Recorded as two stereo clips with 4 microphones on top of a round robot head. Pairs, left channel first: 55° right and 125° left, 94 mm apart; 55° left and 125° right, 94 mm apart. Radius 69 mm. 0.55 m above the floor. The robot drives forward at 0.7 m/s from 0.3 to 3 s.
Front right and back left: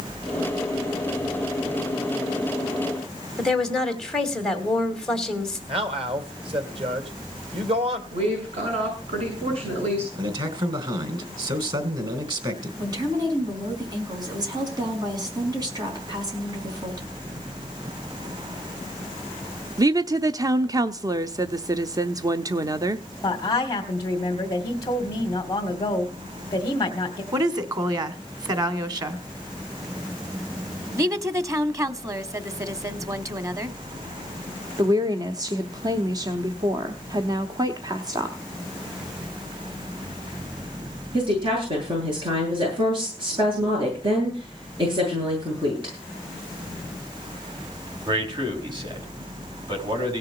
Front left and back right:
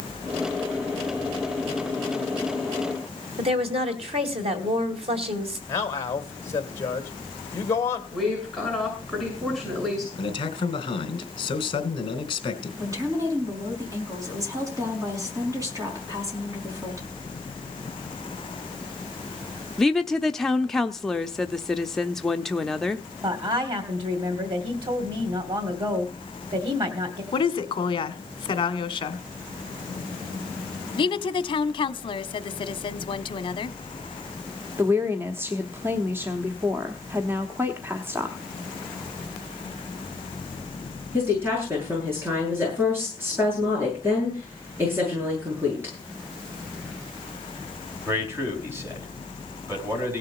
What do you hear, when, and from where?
3.4 s a woman speaking: 135° right, 3 m
5.7 s a man speaking: 115° left, 3.5 m
8.1 s a woman speaking: 150° left, 7.5 m
10.2 s a man speaking: 90° left, 3 m
12.8 s a woman speaking: 175° left, 5 m
19.8 s a woman speaking: 135° left, 0.7 m
23.2 s a woman speaking: 105° right, 2 m
27.3 s a woman speaking: 85° left, 1.9 m
31.0 s a woman speaking: 75° left, 1.2 m
34.8 s a woman speaking: 170° left, 1.2 m
41.1 s a woman speaking: 165° left, 9.5 m
48.1 s a man speaking: 170° left, 5 m